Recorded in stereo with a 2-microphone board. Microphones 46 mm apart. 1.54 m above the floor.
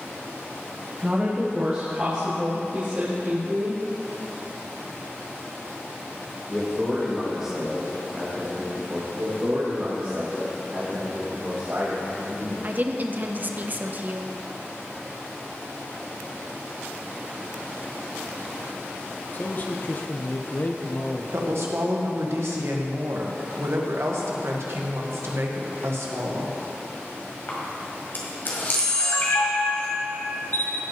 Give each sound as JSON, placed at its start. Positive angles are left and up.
{"t": 1.0, "sound": "a woman speaking", "side_deg": -10, "distance_m": 0.8}
{"t": 6.5, "sound": "a man speaking", "side_deg": -10, "distance_m": 1.9}
{"t": 9.1, "sound": "a man speaking", "side_deg": -50, "distance_m": 2.0}
{"t": 12.6, "sound": "a woman speaking", "side_deg": -40, "distance_m": 0.6}
{"t": 19.3, "sound": "a man speaking", "side_deg": 40, "distance_m": 0.8}
{"t": 21.3, "sound": "a woman speaking", "side_deg": -65, "distance_m": 1.4}
{"t": 27.5, "sound": "a camera shutter", "side_deg": 50, "distance_m": 2.0}